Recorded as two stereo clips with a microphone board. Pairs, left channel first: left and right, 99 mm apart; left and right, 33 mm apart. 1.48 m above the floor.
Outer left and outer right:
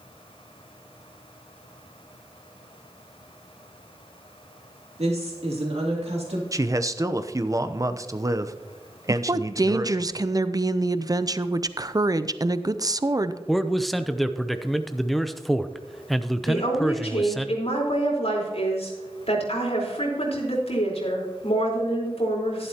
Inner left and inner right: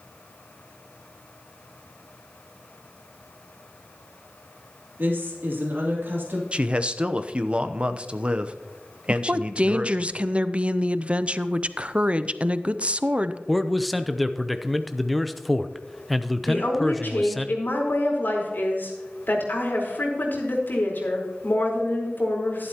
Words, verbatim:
This is an unaccustomed... She has still a few long months to live, and she needs nourishment. What dangers can there be in the adventure which courage and a good sword... Word was sent of their predicament to the nearest fort, and Lieutenant Pershing was sent... in my way of life is that I have frequented the theater more than in former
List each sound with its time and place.
5.0 s a woman speaking: 80° right, 3 m
6.5 s a man speaking: 30° right (ahead or behind), 0.8 m
9.1 s a woman speaking: 35° right (ahead or behind), 0.5 m
13.5 s a man speaking: centre (ahead or behind), 0.6 m
16.5 s a woman speaking: 75° left (ahead or behind), 4 m